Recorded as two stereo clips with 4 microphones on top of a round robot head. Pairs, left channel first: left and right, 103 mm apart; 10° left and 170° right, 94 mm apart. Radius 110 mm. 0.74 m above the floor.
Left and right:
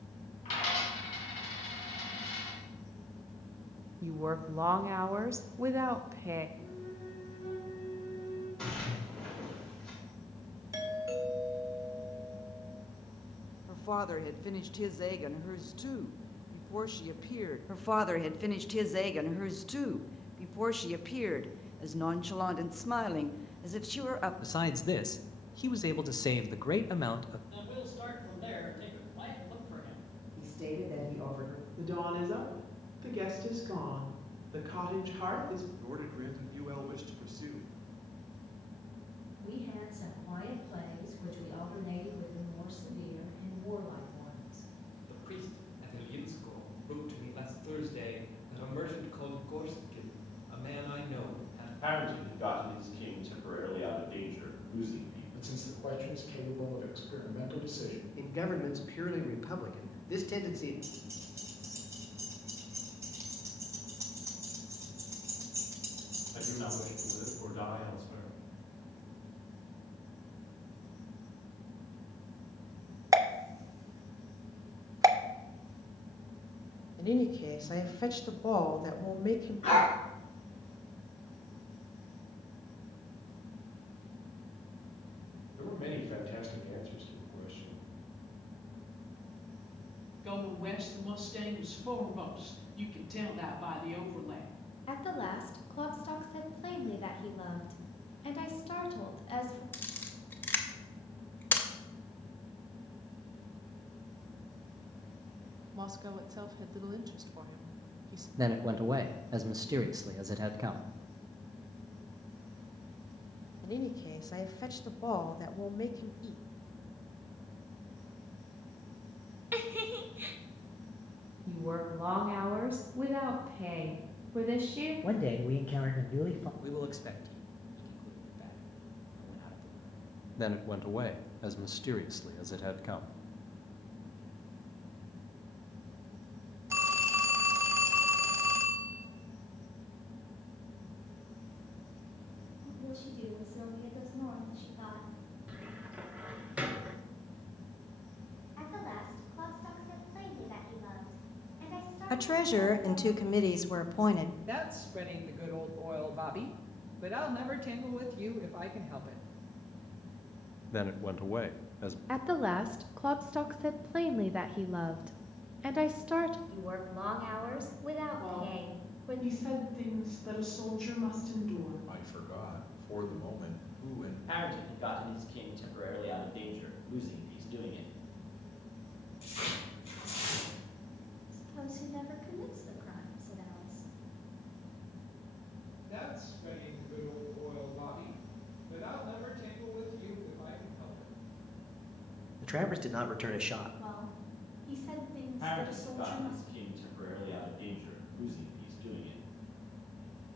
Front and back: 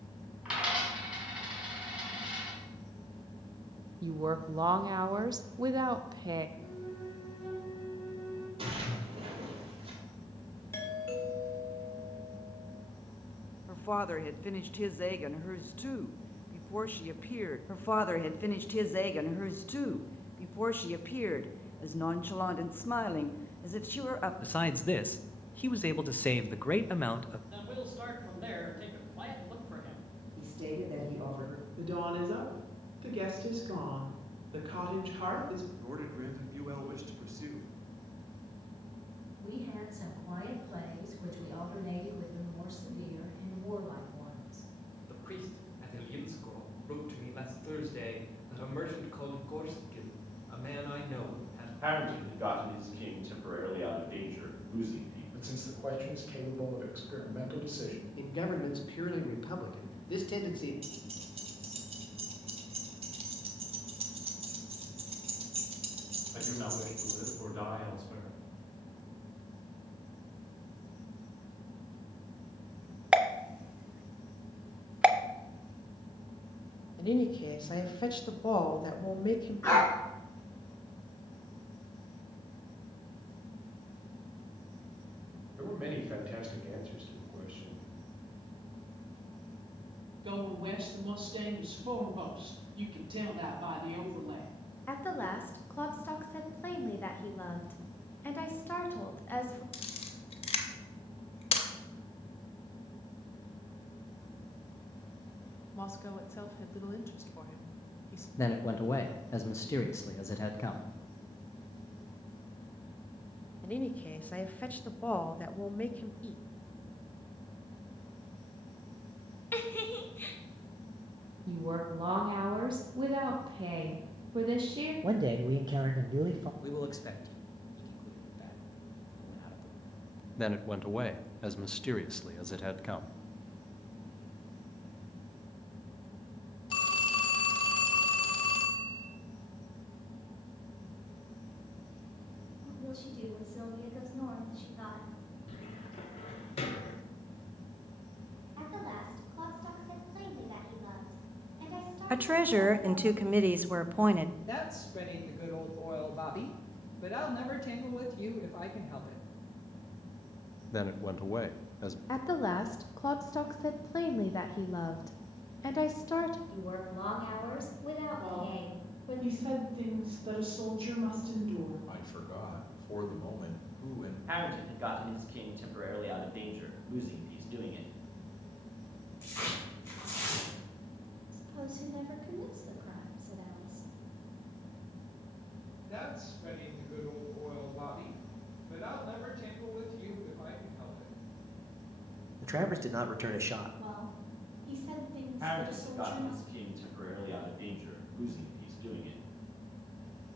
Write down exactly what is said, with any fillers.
You work long hours without pay. Her father had finished his egg and hers too, before she appeared. Her father had finished his egg and hers too, before she appeared, as nonchalant and smiling as if she were up. Besides this, he was able to save the great amount of... Then we'll start from there and take a quiet look for him. He stated that he offered her... The dawn is up. The guest is gone. The cottage hearth is... Nor did Grantham Buell wish to pursue. We had some quiet plays which we alternated with the more severe and warlike ones. The priest at Ilyinskoe wrote to me last Thursday that a merchant called Gorstkin, a man I know, had apparently gotten his king temporarily out of danger, losing people. But since the question is capable of experimental decision, in governments purely Republican, this tendency... I do not wish to live or die elsewhere. In any case, I have fetched the ball that will make him... There were many fantastic answers to the question. Going west, the Mustang was foremost. You can tell that by the overlap. At the last, Klopstock said plainly that he loved, and I startled as... Moscow itself had little interest for him. He's... Then it went away, as mysteriously as it had come. In any case, I have fetched the ball that will make him eat. You work long hours without pay. For this sheer... One day we encountered a newly... We will expect you, he concluded with that, and went out of the room. Then it went away, as mysteriously as it had come. What will she do when Sylvia goes north, she thought. At the last, Klopstock said plainly that he loved, and I started... A treasurer and two committees were appointed. That's spreading the good old oil, Bobby. But I'll never tangle with you if I can help it. Then it went away, as... At the last, Klopstock said plainly that he loved, and I started... You work long hours without well, pay. But he said things that a soldier must endure. I forgot, for the moment, who and... Harrington had gotten his king temporarily out of danger, losing peace doing it. Suppose who never commits the crime, said Alice. That's spreading the good old oil, Bobby. But I'll never tangle with you if I can help it. The trappers did not return a shot. Well, he said things that a soldier must... Harrington had gotten his king temporarily out of danger, losing peace doing it.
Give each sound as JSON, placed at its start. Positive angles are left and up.
{"t": 0.5, "sound": "a dropped coin", "azimuth_deg": 110, "distance_m": 3.0}
{"t": 4.0, "sound": "a woman speaking", "azimuth_deg": -145, "distance_m": 0.5}
{"t": 6.6, "sound": "a flute", "azimuth_deg": 100, "distance_m": 3.5}
{"t": 8.6, "sound": "a splash", "azimuth_deg": 175, "distance_m": 2.0}
{"t": 10.7, "sound": "a doorbell", "azimuth_deg": -45, "distance_m": 1.4}
{"t": 13.7, "sound": "a woman speaking", "azimuth_deg": 70, "distance_m": 0.5}
{"t": 17.7, "sound": "a woman speaking", "azimuth_deg": 0, "distance_m": 0.6}
{"t": 24.4, "sound": "a man speaking", "azimuth_deg": 75, "distance_m": 0.5}
{"t": 27.5, "sound": "a man speaking", "azimuth_deg": 115, "distance_m": 2.0}
{"t": 30.4, "sound": "a woman speaking", "azimuth_deg": -155, "distance_m": 1.8}
{"t": 31.8, "sound": "a woman speaking", "azimuth_deg": -145, "distance_m": 2.0}
{"t": 35.8, "sound": "a man speaking", "azimuth_deg": -125, "distance_m": 1.2}
{"t": 39.4, "sound": "a woman speaking", "azimuth_deg": 135, "distance_m": 3.5}
{"t": 45.1, "sound": "a man speaking", "azimuth_deg": 80, "distance_m": 2.5}
{"t": 51.8, "sound": "a man speaking", "azimuth_deg": 125, "distance_m": 4.5}
{"t": 55.3, "sound": "a man speaking", "azimuth_deg": 120, "distance_m": 3.5}
{"t": 58.1, "sound": "a man speaking", "azimuth_deg": 35, "distance_m": 1.3}
{"t": 60.8, "sound": "keys jangling", "azimuth_deg": -155, "distance_m": 0.9}
{"t": 66.3, "sound": "a man speaking", "azimuth_deg": 115, "distance_m": 4.0}
{"t": 73.1, "sound": "a pop", "azimuth_deg": -100, "distance_m": 0.6}
{"t": 77.0, "sound": "a woman speaking", "azimuth_deg": 40, "distance_m": 1.0}
{"t": 79.6, "sound": "a dog barking", "azimuth_deg": 75, "distance_m": 3.5}
{"t": 85.6, "sound": "a man speaking", "azimuth_deg": 115, "distance_m": 3.5}
{"t": 90.2, "sound": "a woman speaking", "azimuth_deg": 180, "distance_m": 2.0}
{"t": 94.9, "sound": "a woman speaking", "azimuth_deg": 80, "distance_m": 1.1}
{"t": 99.7, "sound": "a camera shutter", "azimuth_deg": 20, "distance_m": 0.9}
{"t": 105.8, "sound": "a woman speaking", "azimuth_deg": -45, "distance_m": 0.8}
{"t": 108.4, "sound": "a man speaking", "azimuth_deg": -40, "distance_m": 0.6}
{"t": 113.6, "sound": "a woman speaking", "azimuth_deg": 75, "distance_m": 0.7}
{"t": 119.5, "sound": "a giggle", "azimuth_deg": -35, "distance_m": 0.8}
{"t": 121.5, "sound": "a woman speaking", "azimuth_deg": -155, "distance_m": 0.9}
{"t": 125.0, "sound": "a man speaking", "azimuth_deg": 160, "distance_m": 0.6}
{"t": 126.6, "sound": "a man speaking", "azimuth_deg": 45, "distance_m": 1.0}
{"t": 130.4, "sound": "a man speaking", "azimuth_deg": 90, "distance_m": 0.6}
{"t": 136.7, "sound": "a phone ringing", "azimuth_deg": -25, "distance_m": 0.6}
{"t": 142.6, "sound": "a woman speaking", "azimuth_deg": 95, "distance_m": 4.5}
{"t": 145.5, "sound": "a cupboard door", "azimuth_deg": -15, "distance_m": 0.6}
{"t": 148.6, "sound": "a woman speaking", "azimuth_deg": 160, "distance_m": 3.0}
{"t": 152.1, "sound": "a woman speaking", "azimuth_deg": 125, "distance_m": 0.6}
{"t": 154.5, "sound": "a woman speaking", "azimuth_deg": -25, "distance_m": 0.9}
{"t": 160.7, "sound": "a man speaking", "azimuth_deg": 35, "distance_m": 0.5}
{"t": 162.1, "sound": "a woman speaking", "azimuth_deg": -15, "distance_m": 0.5}
{"t": 166.5, "sound": "a woman speaking", "azimuth_deg": -15, "distance_m": 1.3}
{"t": 168.2, "sound": "a woman speaking", "azimuth_deg": 175, "distance_m": 2.0}
{"t": 171.9, "sound": "a man speaking", "azimuth_deg": 45, "distance_m": 1.5}
{"t": 174.3, "sound": "a man speaking", "azimuth_deg": 125, "distance_m": 2.0}
{"t": 179.2, "sound": "tearing paper", "azimuth_deg": 80, "distance_m": 3.5}
{"t": 181.3, "sound": "a woman speaking", "azimuth_deg": 170, "distance_m": 1.9}
{"t": 185.9, "sound": "a woman speaking", "azimuth_deg": 90, "distance_m": 3.5}
{"t": 192.4, "sound": "a man speaking", "azimuth_deg": -160, "distance_m": 0.9}
{"t": 193.8, "sound": "a woman speaking", "azimuth_deg": 180, "distance_m": 2.0}
{"t": 195.4, "sound": "a man speaking", "azimuth_deg": 135, "distance_m": 4.0}